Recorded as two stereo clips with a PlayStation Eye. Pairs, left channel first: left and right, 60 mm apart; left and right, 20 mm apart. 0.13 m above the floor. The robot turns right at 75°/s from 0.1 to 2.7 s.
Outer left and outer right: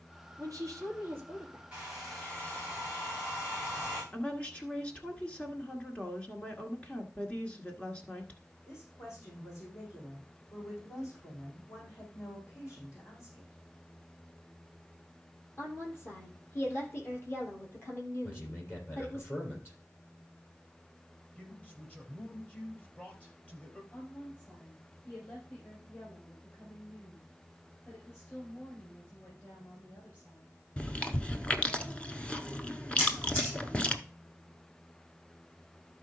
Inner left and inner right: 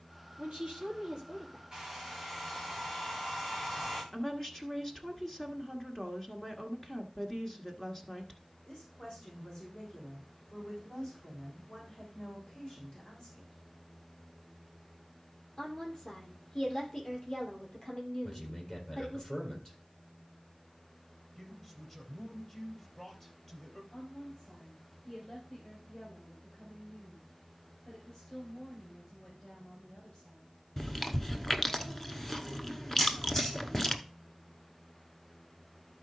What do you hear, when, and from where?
0.4 s a woman speaking: 105° right, 3.5 m; by 1.6 s 10° right, 3.5 m
1.7 s a hair dryer: 25° right, 7 m; by 4.0 s 50° left, 7 m
4.1 s a woman speaking: 20° left (ahead or behind), 1.6 m
8.7 s a woman speaking: 50° left (ahead or behind), 6 m
15.6 s a woman speaking: 40° left (ahead or behind), 3.5 m
18.2 s a man speaking: 35° left (ahead or behind), 4.5 m
21.4 s a man speaking: 20° left (ahead or behind), 3 m
23.9 s a woman speaking: 30° left (ahead or behind), 4 m
30.8 s chewing: 20° left (ahead or behind), 0.8 m
33.0 s a camera shutter: 30° left (ahead or behind), 7.5 m